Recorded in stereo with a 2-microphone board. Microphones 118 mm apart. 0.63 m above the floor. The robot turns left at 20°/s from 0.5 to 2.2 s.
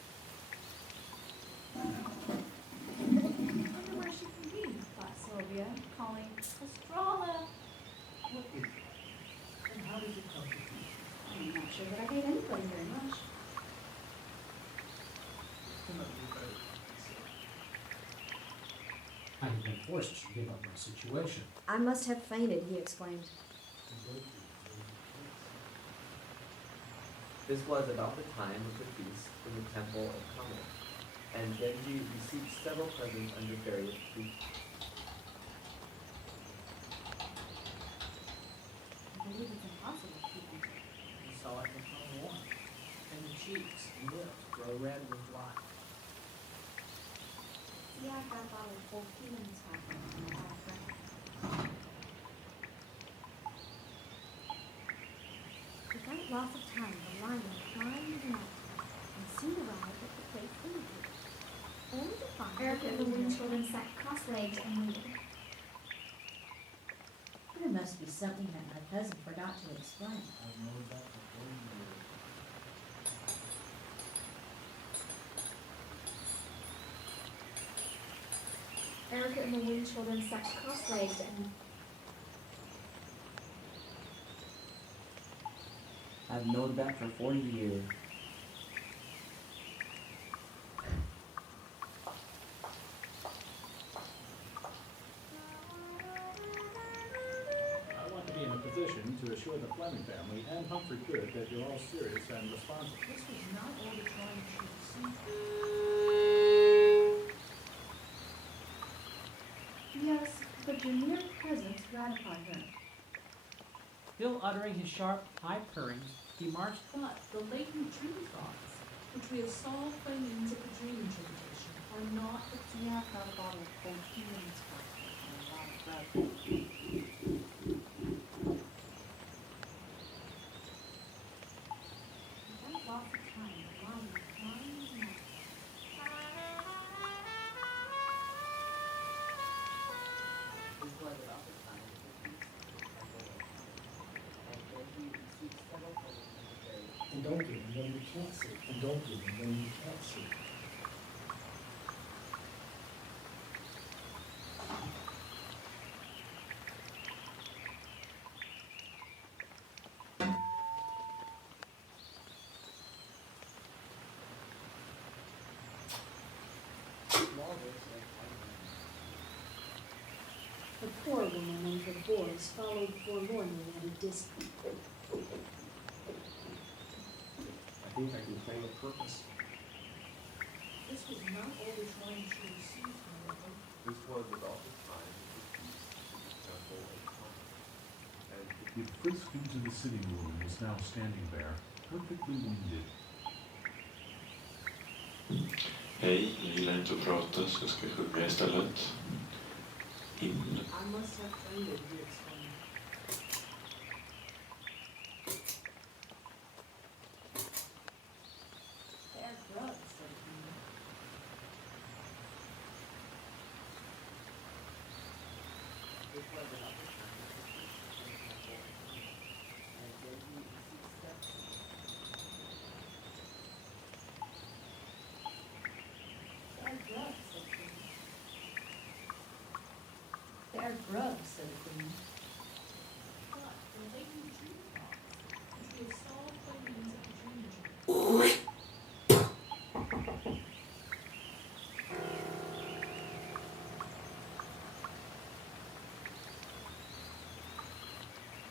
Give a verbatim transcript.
I wonder where she can be, thought Sylvia, calling, Estrella. What is it? And how did you come to be? I'm not sure that I hate anybody very much. I have been forced to give up my situation. I must have fainted, he exclaimed. This was about the time of the feast in the temple of Kamo, and Genji received several presents under various trees. I believe it's impossible, he answered. He saw it become warm, and the cheeks and lips grow red with light. Yeah, I got about a whole feelings happening. Without loss of time, the lion climbed the mountain and soon arrived at the place indicated. Only to find Eric and the Moon Children sat cross-legged and waited. There must be something that my cousin forgot to explain. I've known that for forty years. Eric and the Moon Children sat cross-legged and I've known that for forty years. I want to be in a position to assure the Fleming family and Humphrey Good that you're all serious and responsible. This was not all the trying to see. Yes, but your mere presence gratified her. Still uttering his sharp, high purrings, he marched. But the latent dream thoughts, which we have solved by means of the dream interpretation, are not the yeah, not a bottle of cold feelings and a lot of bread. Without loss of time, the lion climbed the mountain. This was about the time of the feast and Genji received several presents. And don't give him when you can't see. And don't give him when you can't see. The poor woman and her boys followed forlornly at a distance. I think I can claim a purpose. This was not always trying to receive, however. This was about the time of the feast in the temple of Kamo. And the frisk into the sitting room was now standing there, perfectly wounded. Hej, jag gillar inte att prata så jag ska sjunga istället. In. I must have fainted, he exclaimed. They're drugs, said he. It was another time and then he stepped. They're drugs, said he. They are drugs, said the queen. But the latent dream thoughts, which we have solved by means of the dream interpretation.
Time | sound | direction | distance
1.8 | a toilet flushing | 50° left (ahead or behind) | 0.9 m
3.8 | a woman speaking | 20° right (ahead or behind) | 0.6 m
6.4 | keys jangling | 25° right (ahead or behind) | 2.5 m
8.3 | a man speaking | 35° right (ahead or behind) | 1.1 m
11.2 | a woman speaking | 10° left (ahead or behind) | 1.2 m
15.7 | a man speaking | 30° right (ahead or behind) | 1.2 m
19.4 | a man speaking | 55° left (ahead or behind) | 1.6 m
21.7 | a woman speaking | 5° right (ahead or behind) | 0.5 m
23.9 | a man speaking | 40° right (ahead or behind) | 2.5 m
27.5 | a man speaking | 20° right (ahead or behind) | 2 m
34.4 | typing on a keyboard | 40° left (ahead or behind) | 1.3 m
39.1 | a woman speaking | 35° right (ahead or behind) | 0.6 m
41.2 | a man speaking | 20° right (ahead or behind) | 0.9 m
47.9 | a woman speaking | 15° right (ahead or behind) | 2.0 m
49.7 | a drawer | 30° right (ahead or behind) | 0.6 m
55.9 | a woman speaking | 5° left (ahead or behind) | 0.6 m
62.6 | a woman speaking | 20° left (ahead or behind) | 1.2 m
67.5 | a woman speaking | 30° right (ahead or behind) | 0.8 m
70.4 | a man speaking | 50° right (ahead or behind) | 2 m
73.0 | cutlery clinking | 15° right (ahead or behind) | 0.5 m
79.1 | a woman speaking | 25° left (ahead or behind) | 1.3 m
80.4 | a doorbell | 40° right (ahead or behind) | 1.3 m
86.3 | a man speaking | 20° right (ahead or behind) | 0.5 m
90.8 | breathing | 35° right (ahead or behind) | 2.5 m
92.1 | footsteps | 20° right (ahead or behind) | 0.9 m
95.3 | a flute | 40° right (ahead or behind) | 2 m
98.0 | a man speaking | 20° left (ahead or behind) | 0.8 m
103.1 | a woman speaking | 10° right (ahead or behind) | 0.7 m
105.3 | a violin | 15° right (ahead or behind) | 0.7 m
109.9 | a woman speaking | 35° left (ahead or behind) | 1.0 m
114.2 | a man speaking | 15° right (ahead or behind) | 0.5 m
116.9 | a woman speaking | 25° left (ahead or behind) | 1.4 m
122.7 | a woman speaking | 30° left (ahead or behind) | 0.6 m
126.1 | tapping | 30° right (ahead or behind) | 1.7 m
132.5 | a woman speaking | 45° right (ahead or behind) | 3 m
136.0 | a trumpet | 25° left (ahead or behind) | 0.7 m
140.8 | a man speaking | 35° right (ahead or behind) | 2.5 m
147.1 | a man speaking | 35° right (ahead or behind) | 2.5 m
148.7 | a man speaking | 20° right (ahead or behind) | 2.5 m
154.6 | a splash | 45° right (ahead or behind) | 2.5 m
160.2 | a guitar | 65° right (ahead or behind) | 1.2 m
165.9 | tape being pulled | 45° right (ahead or behind) | 2.5 m
167.3 | a man speaking | 20° right (ahead or behind) | 0.5 m
170.8 | a woman speaking | 5° right (ahead or behind) | 1.4 m
174.4 | a whoosh | 10° right (ahead or behind) | 0.6 m
177.8 | a man speaking | 30° right (ahead or behind) | 0.8 m
180.9 | a woman speaking | 50° right (ahead or behind) | 3 m
183.8 | a man speaking | 15° left (ahead or behind) | 1.2 m
188.8 | a man speaking | 15° left (ahead or behind) | 0.7 m
195.3 | singing | 80° left | 1.0 m
200.7 | a woman speaking | 20° right (ahead or behind) | 2 m
203.1 | a camera shutter | 15° right (ahead or behind) | 1.1 m
209.1 | a woman speaking | 50° left (ahead or behind) | 1.1 m
216.1 | a man speaking | 60° right (ahead or behind) | 2.0 m
221.2 | a bell | 30° right (ahead or behind) | 2.5 m
226.6 | a woman speaking | 65° right (ahead or behind) | 1.4 m
230.5 | a woman speaking | 5° right (ahead or behind) | 1.6 m
233.3 | a woman speaking | 65° right (ahead or behind) | 1.5 m
237.9 | throat clearing | 75° left (ahead or behind) | 0.6 m
239.7 | knocking | 20° right (ahead or behind) | 2 m
241.9 | a piano | 75° right (ahead or behind) | 1.0 m